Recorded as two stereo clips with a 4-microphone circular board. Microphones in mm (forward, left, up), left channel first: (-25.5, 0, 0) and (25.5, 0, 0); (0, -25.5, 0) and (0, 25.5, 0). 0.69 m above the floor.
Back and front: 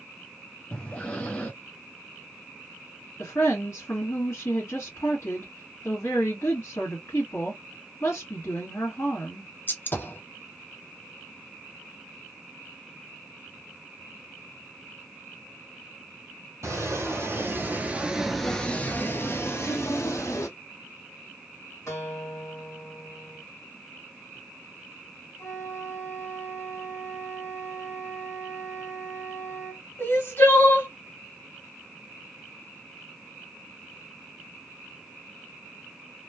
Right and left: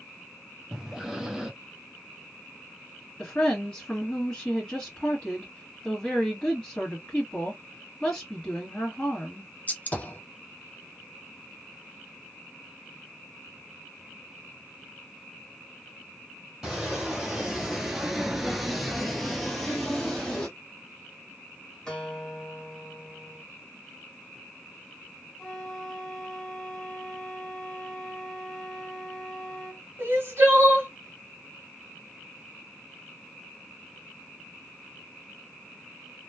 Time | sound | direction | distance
0.7 | breathing | 155° left | 0.9 m
3.2 | a woman speaking | 155° right | 1.5 m
9.7 | a gunshot | 145° right | 0.5 m
16.6 | footsteps | 10° left | 1.2 m
21.9 | a guitar | 170° right | 1.5 m
25.4 | a flute | 175° right | 1.4 m
30.0 | crying | 135° left | 1.5 m